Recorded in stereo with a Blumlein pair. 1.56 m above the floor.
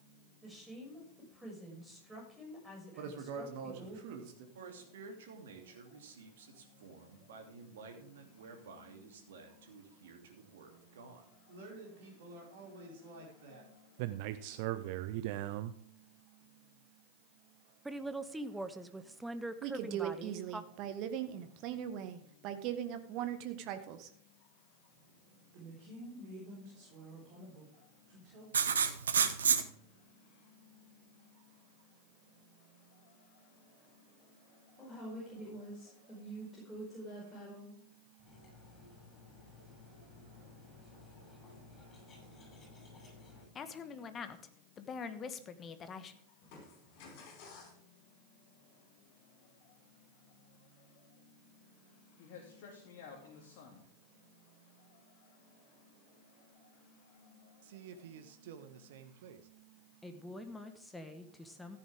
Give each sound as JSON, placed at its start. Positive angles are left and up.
{"t": 0.4, "sound": "a woman speaking", "azimuth_deg": -5, "distance_m": 6.5}
{"t": 3.0, "sound": "a man speaking", "azimuth_deg": -50, "distance_m": 2.5}
{"t": 4.5, "sound": "a man speaking", "azimuth_deg": -60, "distance_m": 2.5}
{"t": 11.5, "sound": "a man speaking", "azimuth_deg": -55, "distance_m": 5.5}
{"t": 14.0, "sound": "a man speaking", "azimuth_deg": -45, "distance_m": 0.6}
{"t": 17.9, "sound": "a woman speaking", "azimuth_deg": -5, "distance_m": 0.9}
{"t": 19.6, "sound": "a woman speaking", "azimuth_deg": -40, "distance_m": 1.4}
{"t": 25.5, "sound": "a woman speaking", "azimuth_deg": -40, "distance_m": 5.0}
{"t": 28.5, "sound": "writing", "azimuth_deg": -70, "distance_m": 1.0}
{"t": 34.8, "sound": "a woman speaking", "azimuth_deg": 5, "distance_m": 5.0}
{"t": 38.2, "sound": "cutlery clinking", "azimuth_deg": 25, "distance_m": 8.0}
{"t": 43.5, "sound": "a woman speaking", "azimuth_deg": 25, "distance_m": 1.2}
{"t": 46.4, "sound": "crushing", "azimuth_deg": 45, "distance_m": 5.0}
{"t": 52.2, "sound": "a man speaking", "azimuth_deg": 45, "distance_m": 2.0}
{"t": 57.6, "sound": "a man speaking", "azimuth_deg": -55, "distance_m": 1.2}
{"t": 60.0, "sound": "a woman speaking", "azimuth_deg": 5, "distance_m": 1.1}